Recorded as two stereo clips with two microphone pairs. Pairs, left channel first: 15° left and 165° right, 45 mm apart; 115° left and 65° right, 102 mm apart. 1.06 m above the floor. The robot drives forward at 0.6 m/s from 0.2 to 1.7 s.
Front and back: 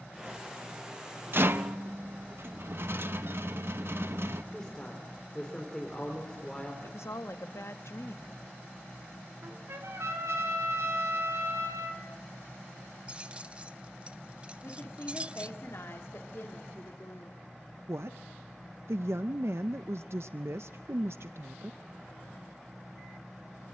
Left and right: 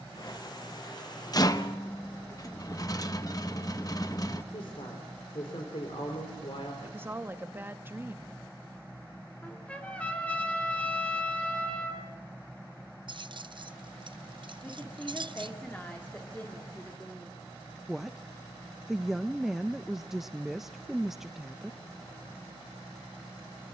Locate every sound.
1.3 s a rattle: 165° left, 0.9 m
4.5 s a woman speaking: 90° left, 4 m
6.8 s a woman speaking: 5° left, 1.2 m
9.4 s a trumpet: 165° right, 3.5 m
13.1 s keys jangling: 100° right, 0.6 m
14.6 s a woman speaking: 40° left, 2.0 m
17.9 s a woman speaking: 150° right, 0.5 m